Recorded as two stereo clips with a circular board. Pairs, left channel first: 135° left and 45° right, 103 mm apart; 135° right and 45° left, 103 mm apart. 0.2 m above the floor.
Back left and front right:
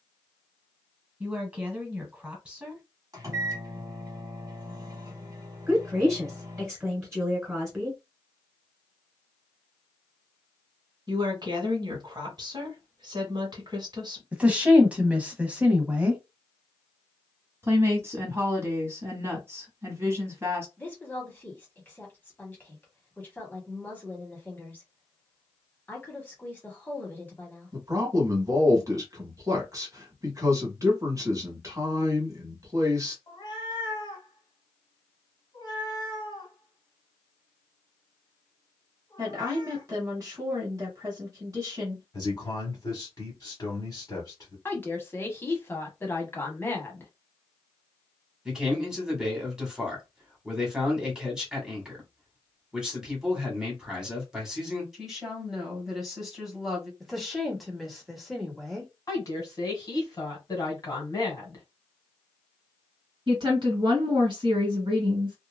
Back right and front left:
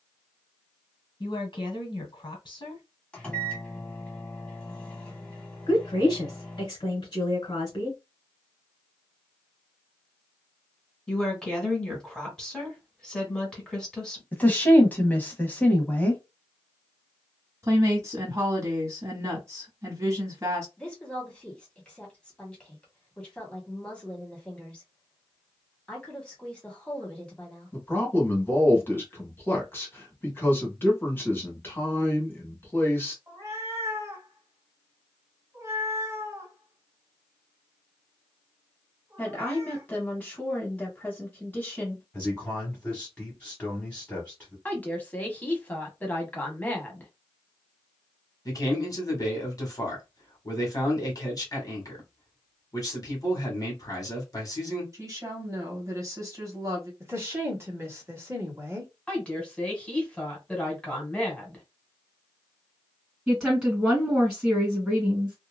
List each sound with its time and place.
1.2 s a woman speaking: 120° right, 1.7 m
3.1 s a microwave: 65° right, 1.1 m
5.7 s a woman speaking: 115° right, 1.5 m
11.1 s a woman speaking: 55° right, 1.4 m
14.3 s a woman speaking: 100° right, 1.0 m
17.6 s a woman speaking: 5° left, 1.6 m
20.8 s a woman speaking: 170° left, 1.4 m
27.7 s a man speaking: 80° right, 1.3 m
33.3 s a cat meowing: 105° left, 1.1 m
39.2 s a woman speaking: 70° right, 1.1 m
42.1 s a man speaking: 160° left, 1.3 m
44.6 s a woman speaking: 175° left, 1.1 m
48.5 s a man speaking: 125° right, 1.4 m
54.9 s a woman speaking: 40° left, 1.8 m
57.0 s a woman speaking: 45° left, 1.4 m
59.1 s a woman speaking: 155° left, 1.6 m
63.3 s a woman speaking: 40° right, 2 m